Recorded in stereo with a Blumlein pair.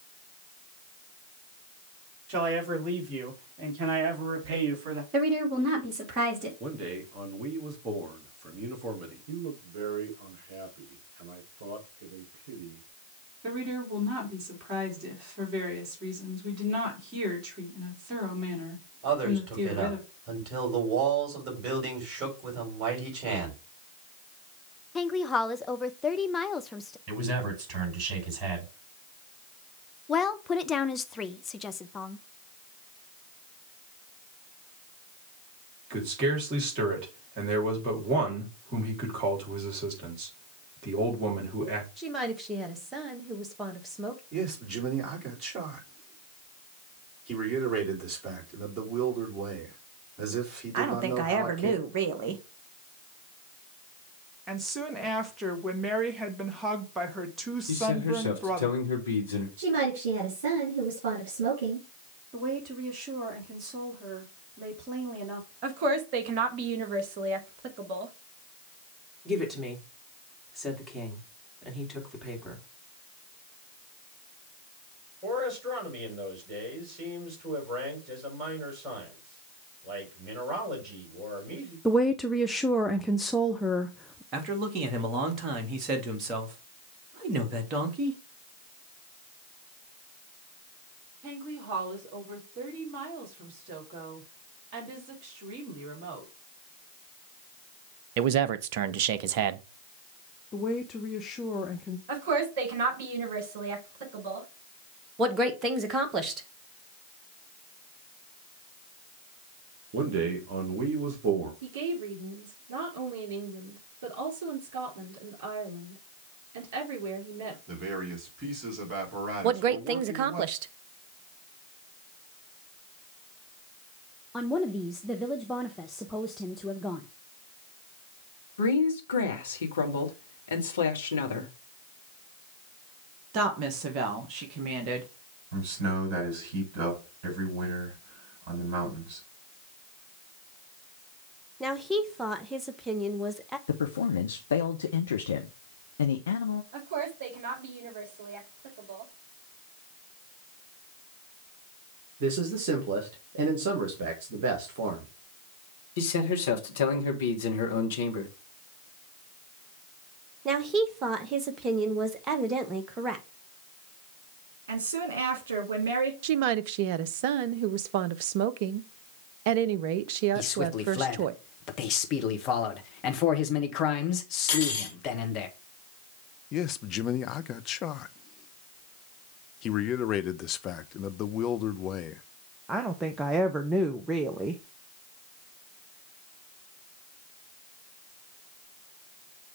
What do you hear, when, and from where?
2.3 s a man speaking: 30° right, 4.5 m; by 5.0 s 50° right, 3 m
5.1 s a woman speaking: 30° right, 3 m
6.6 s a man speaking: 25° right, 2 m
9.3 s a man speaking: 50° right, 4.5 m
13.4 s a woman speaking: 30° right, 4.5 m
19.0 s a man speaking: 30° right, 5 m
24.9 s a woman speaking: 15° left, 0.7 m
27.1 s a man speaking: 30° right, 5.5 m
30.1 s a woman speaking: 20° left, 0.7 m
35.9 s a man speaking: 35° right, 3.5 m
42.0 s a woman speaking: 10° right, 1.7 m
44.3 s a man speaking: 25° right, 4 m
50.7 s a woman speaking: 50° right, 1.3 m
54.5 s a woman speaking: 15° right, 1.4 m
57.7 s a man speaking: 70° left, 1.5 m
59.6 s a woman speaking: 55° right, 2.5 m
62.3 s a woman speaking: 20° right, 3.5 m
65.6 s a woman speaking: 40° right, 1.3 m
69.2 s a woman speaking: straight ahead, 2.5 m
75.2 s a man speaking: 20° right, 4 m
81.8 s a woman speaking: 5° left, 0.6 m
84.3 s a man speaking: 30° right, 1.8 m
91.2 s a woman speaking: 40° right, 3 m
98.2 s a man speaking: 50° right, 0.6 m
100.5 s a woman speaking: 25° left, 0.9 m
102.1 s a woman speaking: 50° right, 5 m
105.2 s a woman speaking: 25° right, 1.3 m
109.9 s a man speaking: 45° right, 1.6 m
111.6 s a woman speaking: 55° right, 4 m
117.7 s a man speaking: 25° right, 3 m
119.4 s a woman speaking: 50° right, 0.5 m
124.3 s a woman speaking: 5° left, 0.8 m
128.6 s a woman speaking: 65° left, 1.4 m
133.3 s a woman speaking: 40° right, 1.3 m
135.5 s a man speaking: 45° right, 5.5 m
141.6 s a woman speaking: 5° right, 1.0 m
143.7 s a man speaking: 65° left, 0.5 m
146.7 s a woman speaking: 55° right, 5 m
152.2 s a man speaking: 50° right, 1.6 m
156.0 s a man speaking: 55° left, 1.6 m
160.4 s a woman speaking: 25° right, 1.2 m
164.7 s a woman speaking: 65° right, 1.9 m
166.2 s a woman speaking: 50° right, 0.5 m
170.3 s a man speaking: 35° left, 1.3 m
174.5 s cutlery clinking: 50° left, 1.3 m
176.5 s a man speaking: 30° left, 0.6 m
182.7 s a woman speaking: 15° right, 0.7 m